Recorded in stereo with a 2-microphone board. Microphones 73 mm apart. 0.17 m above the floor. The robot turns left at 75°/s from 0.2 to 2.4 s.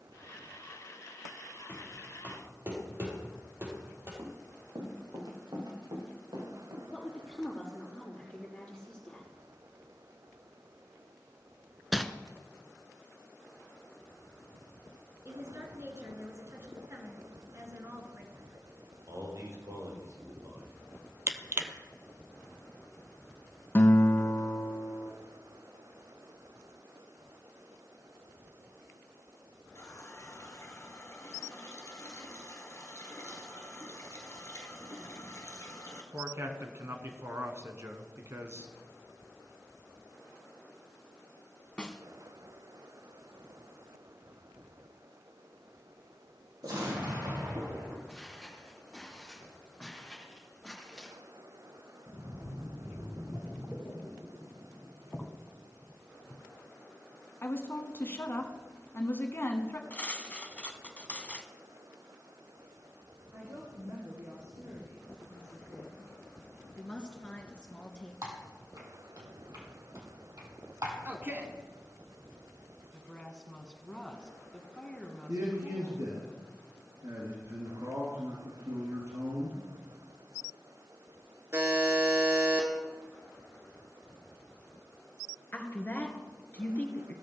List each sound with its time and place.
1.7 s knocking: 15° left (ahead or behind), 5 m; by 4.1 s 40° right (ahead or behind), 5 m
4.2 s running footsteps: 70° right (ahead or behind), 2.5 m; by 6.8 s 85° right, 6 m
6.9 s a woman speaking: 10° left (ahead or behind), 4.5 m
11.9 s crumpling: centre (ahead or behind), 0.7 m
15.2 s a woman speaking: 40° right (ahead or behind), 1.9 m
19.1 s a man speaking: 50° right (ahead or behind), 5.5 m
21.3 s crushing: 35° right (ahead or behind), 0.8 m
23.8 s a guitar: 30° left (ahead or behind), 0.9 m
29.8 s a running tap: 45° left (ahead or behind), 1.9 m
36.1 s a man speaking: 40° right (ahead or behind), 1.4 m
41.8 s a snare drum: 15° left (ahead or behind), 1.0 m
46.6 s an explosion: 75° right (ahead or behind), 5 m
48.1 s footsteps: 10° left (ahead or behind), 5 m
52.1 s a splash: 20° left (ahead or behind), 1.2 m
57.4 s a woman speaking: 35° left (ahead or behind), 1.2 m
59.9 s cutlery clinking: 20° left (ahead or behind), 0.8 m
63.3 s a woman speaking: 65° right (ahead or behind), 2 m
66.8 s a woman speaking: 15° left (ahead or behind), 2.5 m
68.2 s typing on a keyboard: 60° right (ahead or behind), 3 m
71.0 s a man speaking: 30° right (ahead or behind), 1.4 m
72.9 s a woman speaking: 10° left (ahead or behind), 1.7 m
75.3 s a man speaking: 60° right (ahead or behind), 3 m
81.5 s a buzzer: 35° right (ahead or behind), 2 m
85.5 s a woman speaking: 25° left (ahead or behind), 2 m